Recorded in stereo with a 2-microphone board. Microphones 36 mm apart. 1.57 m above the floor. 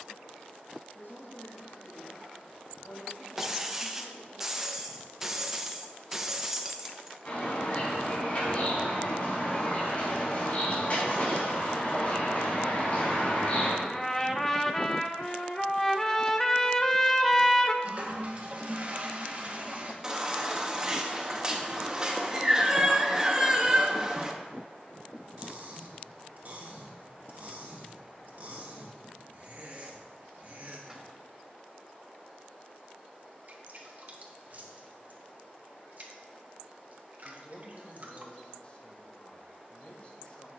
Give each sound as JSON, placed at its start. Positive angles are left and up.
{"t": 0.9, "sound": "a woman speaking", "side_deg": 70, "distance_m": 3.5}
{"t": 3.4, "sound": "breaking glass", "side_deg": -10, "distance_m": 0.7}
{"t": 7.2, "sound": "a bird", "side_deg": 40, "distance_m": 4.0}
{"t": 13.8, "sound": "a trumpet", "side_deg": 15, "distance_m": 0.6}
{"t": 17.8, "sound": "a toilet flushing", "side_deg": -40, "distance_m": 1.2}
{"t": 20.0, "sound": "a baby crying", "side_deg": -20, "distance_m": 1.0}
{"t": 25.4, "sound": "cutlery clinking", "side_deg": -45, "distance_m": 1.5}
{"t": 30.9, "sound": "a splash", "side_deg": -10, "distance_m": 2.0}
{"t": 33.5, "sound": "dripping", "side_deg": -45, "distance_m": 1.0}
{"t": 37.2, "sound": "a man speaking", "side_deg": 35, "distance_m": 1.9}